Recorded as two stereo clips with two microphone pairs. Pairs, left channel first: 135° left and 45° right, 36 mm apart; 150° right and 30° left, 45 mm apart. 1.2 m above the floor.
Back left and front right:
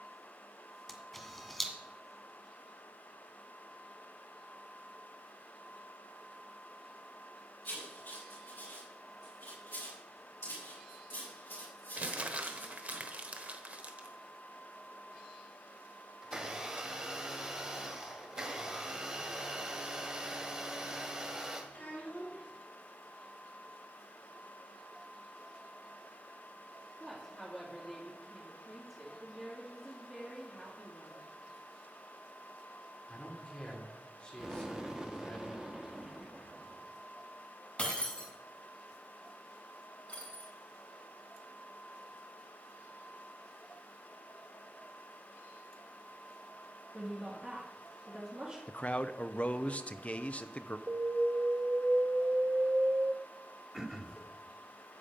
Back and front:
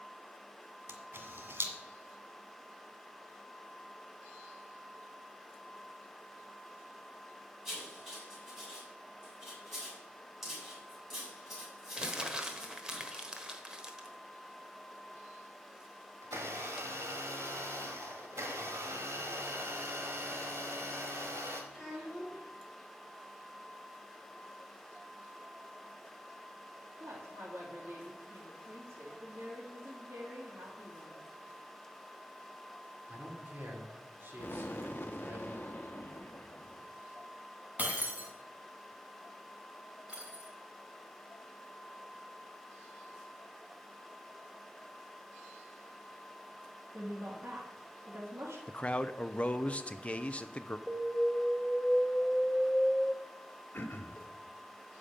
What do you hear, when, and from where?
0.9 s a camera shutter: 55° left, 1.8 m
7.7 s writing: 120° left, 7 m
12.0 s crumpling: 40° right, 1.2 m
16.2 s a blender: 30° left, 2.5 m
21.7 s a child speaking: 130° left, 7 m
27.0 s a woman speaking: 50° left, 2.5 m
33.1 s a man speaking: 75° left, 3 m
34.4 s an explosion: 110° right, 1.1 m
37.8 s breaking glass: 85° left, 2 m
40.1 s a dropped coin: 100° left, 4.5 m
46.9 s a woman speaking: 25° left, 2.5 m
48.7 s a man speaking: 165° left, 0.6 m
50.9 s an alarm: 65° right, 1.0 m
53.7 s throat clearing: 125° right, 1.3 m